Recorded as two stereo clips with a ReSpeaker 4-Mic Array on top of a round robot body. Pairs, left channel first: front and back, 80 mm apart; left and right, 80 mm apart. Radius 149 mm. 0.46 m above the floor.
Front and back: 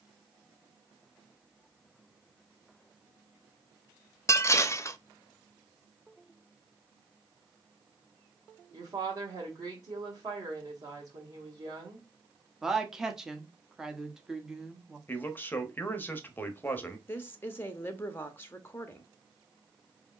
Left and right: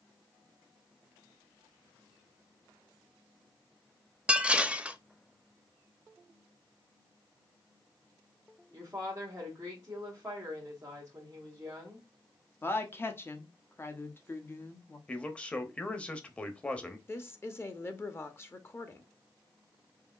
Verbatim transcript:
Your father had a great deal of fire in his eyes when he was young. If I catch him, cried the dragoon. Well, he looks so irresistibly pleasant. This is a LibriVox recording.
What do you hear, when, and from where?
4.3 s dishes clattering: 20° right, 0.7 m
8.7 s a woman speaking: 150° right, 1.7 m
12.6 s a woman speaking: 105° left, 1.1 m
15.1 s a man speaking: 30° left, 1.2 m
17.1 s a woman speaking: 45° left, 0.9 m